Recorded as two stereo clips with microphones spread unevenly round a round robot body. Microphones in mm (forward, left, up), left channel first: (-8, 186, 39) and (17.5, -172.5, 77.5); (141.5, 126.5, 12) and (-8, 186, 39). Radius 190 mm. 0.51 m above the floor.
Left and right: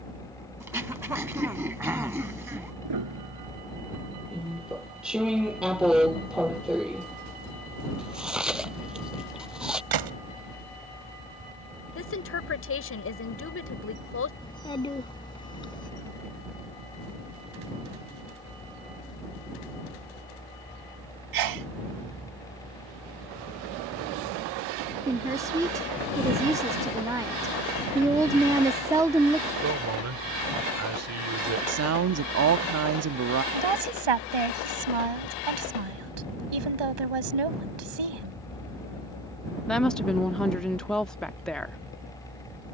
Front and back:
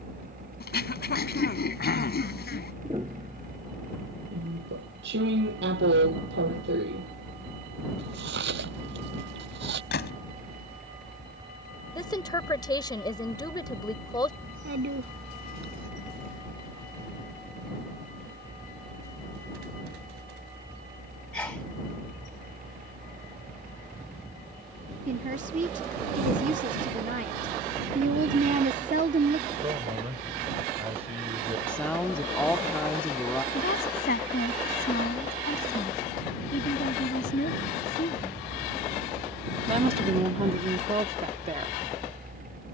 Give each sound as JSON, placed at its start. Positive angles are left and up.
{"t": 0.6, "sound": "throat clearing", "azimuth_deg": -5}
{"t": 2.8, "sound": "a piano", "azimuth_deg": -125}
{"t": 4.3, "sound": "chewing", "azimuth_deg": -175}
{"t": 9.9, "sound": "a gunshot", "azimuth_deg": -50}
{"t": 11.9, "sound": "a woman speaking", "azimuth_deg": 40}
{"t": 14.4, "sound": "a child speaking", "azimuth_deg": 170}
{"t": 21.3, "sound": "a sneeze", "azimuth_deg": -100}
{"t": 25.1, "sound": "a woman speaking", "azimuth_deg": -170}
{"t": 29.6, "sound": "a man speaking", "azimuth_deg": -135}
{"t": 31.7, "sound": "a woman speaking", "azimuth_deg": -85}
{"t": 33.5, "sound": "a woman speaking", "azimuth_deg": -75}
{"t": 39.7, "sound": "a woman speaking", "azimuth_deg": 165}